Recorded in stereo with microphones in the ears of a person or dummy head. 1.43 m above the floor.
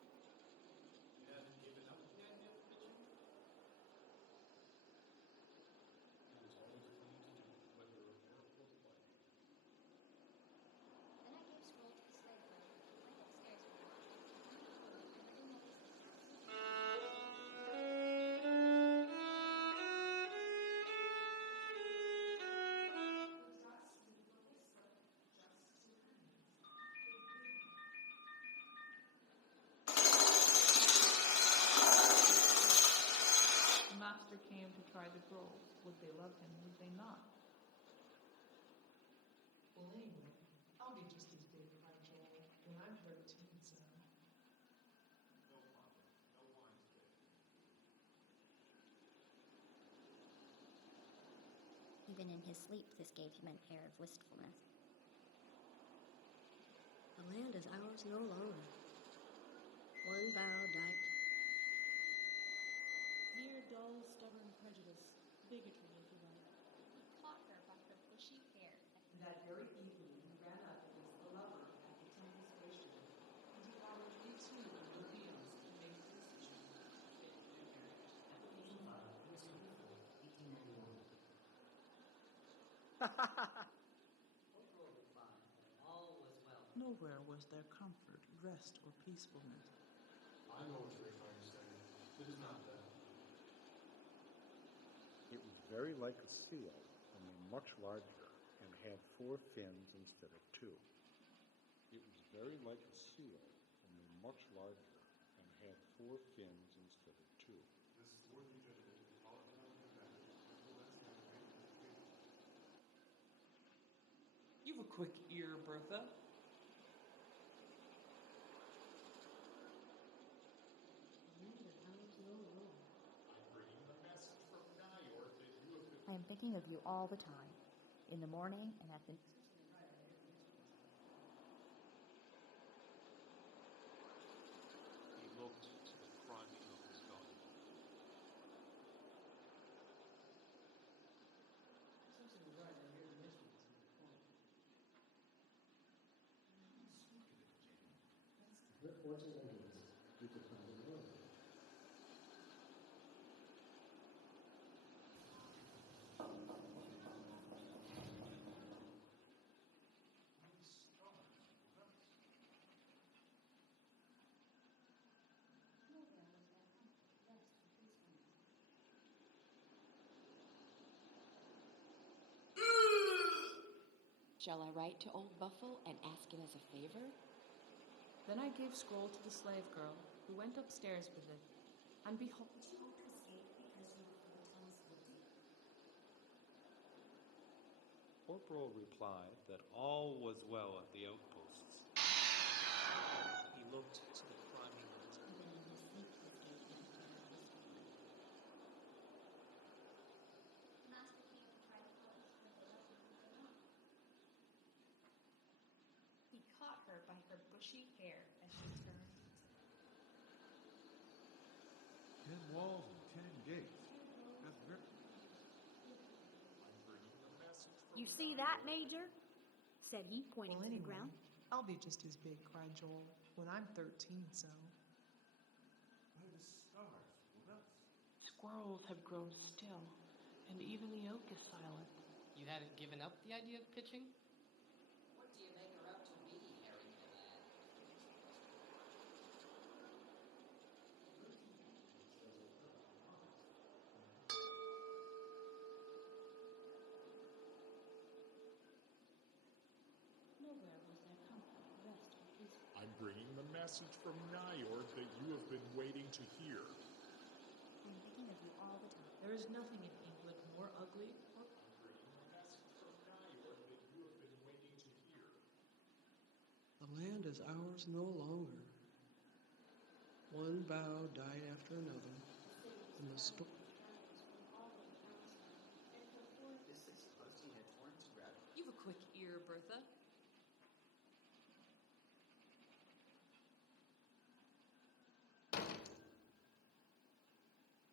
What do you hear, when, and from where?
1.1 s a man speaking: 80° right, 5.5 m
6.3 s a man speaking: 70° left (ahead or behind), 3.5 m
11.2 s a woman speaking: 60° left (ahead or behind), 1.5 m
16.5 s a violin: 65° right (ahead or behind), 1.1 m
23.4 s a woman speaking: 80° left, 8 m
26.6 s a ringtone: 50° left (ahead or behind), 9 m
29.9 s hammering: 70° left (ahead or behind), 1.8 m
33.9 s a woman speaking: 5° left (ahead or behind), 1.3 m
39.8 s a woman speaking: 35° right (ahead or behind), 4.5 m
45.5 s a man speaking: 30° left (ahead or behind), 6 m
52.1 s a woman speaking: 65° left (ahead or behind), 0.6 m
57.2 s a woman speaking: 65° left (ahead or behind), 0.7 m
59.9 s a flute: 80° left, 10 m
63.3 s a woman speaking: 40° right (ahead or behind), 1.0 m
67.0 s a woman speaking: 25° right (ahead or behind), 1.4 m
69.1 s a woman speaking: 75° left (ahead or behind), 7.5 m
74.2 s a woman speaking: 85° right, 3 m
78.3 s a man speaking: 55° left (ahead or behind), 4.5 m
83.0 s laughter: 20° left (ahead or behind), 0.6 m
84.5 s a man speaking: 55° left (ahead or behind), 3.5 m
86.8 s a woman speaking: 80° left, 0.7 m
90.5 s a man speaking: 40° left (ahead or behind), 4.5 m
95.3 s a man speaking: 15° left (ahead or behind), 0.6 m
101.9 s a man speaking: 35° left (ahead or behind), 0.7 m
107.9 s a man speaking: 15° right (ahead or behind), 4.5 m
114.7 s a woman speaking: 15° right (ahead or behind), 1.2 m
121.3 s a woman speaking: 30° left (ahead or behind), 1.6 m
123.3 s a man speaking: 75° left (ahead or behind), 3.5 m
126.1 s a woman speaking: 15° left (ahead or behind), 0.5 m
129.3 s a man speaking: 60° right (ahead or behind), 8 m
135.2 s a man speaking: 10° right (ahead or behind), 1.1 m
142.1 s a man speaking: 45° right (ahead or behind), 2 m
146.4 s a man speaking: 65° right (ahead or behind), 7.5 m
148.7 s a man speaking: 45° left (ahead or behind), 2.5 m
155.2 s knocking: 60° right (ahead or behind), 5 m
157.8 s a thud: 5° right (ahead or behind), 6.5 m
160.4 s a man speaking: 25° right (ahead or behind), 3.5 m
165.9 s a woman speaking: 35° right (ahead or behind), 4.5 m
172.6 s a scream: 85° left, 4.5 m
174.4 s a woman speaking: 30° right (ahead or behind), 0.5 m
178.3 s a woman speaking: 65° right (ahead or behind), 0.6 m
182.5 s a woman speaking: 80° left, 9 m
188.3 s a man speaking: 40° left (ahead or behind), 0.7 m
192.0 s a scream: 55° right (ahead or behind), 2 m
193.5 s a man speaking: 50° right (ahead or behind), 1.2 m
195.3 s a woman speaking: 75° left (ahead or behind), 1.9 m
200.8 s a woman speaking: 80° right, 6.5 m
206.3 s a woman speaking: 45° left (ahead or behind), 1.6 m
208.5 s a thud: 80° left, 9.5 m
212.2 s a man speaking: 65° left (ahead or behind), 0.7 m
213.8 s a woman speaking: 70° left (ahead or behind), 7.5 m
216.6 s a man speaking: 85° right, 2 m
217.9 s a woman speaking: 15° left (ahead or behind), 0.6 m
220.5 s a woman speaking: 75° right (ahead or behind), 0.8 m
226.1 s a man speaking: 60° right (ahead or behind), 1.5 m
228.2 s a woman speaking: 5° left (ahead or behind), 0.8 m
232.3 s a man speaking: 5° left (ahead or behind), 1.0 m
235.1 s a man speaking: 25° right (ahead or behind), 3.5 m
241.1 s a man speaking: 55° left (ahead or behind), 8 m
244.3 s a bell: 50° right (ahead or behind), 1.4 m
250.4 s a woman speaking: 40° left (ahead or behind), 1.7 m
252.7 s a man speaking: 45° right (ahead or behind), 0.5 m
257.8 s a woman speaking: 65° left (ahead or behind), 0.9 m
259.2 s a woman speaking: 60° right (ahead or behind), 1.5 m
261.6 s a man speaking: 65° left (ahead or behind), 3 m
266.8 s a woman speaking: 45° right (ahead or behind), 0.8 m
272.4 s a woman speaking: 50° left (ahead or behind), 5 m
276.7 s a man speaking: 15° left (ahead or behind), 1.9 m
278.6 s a woman speaking: 75° left (ahead or behind), 1.0 m
285.5 s a door slam: 60° left (ahead or behind), 1.1 m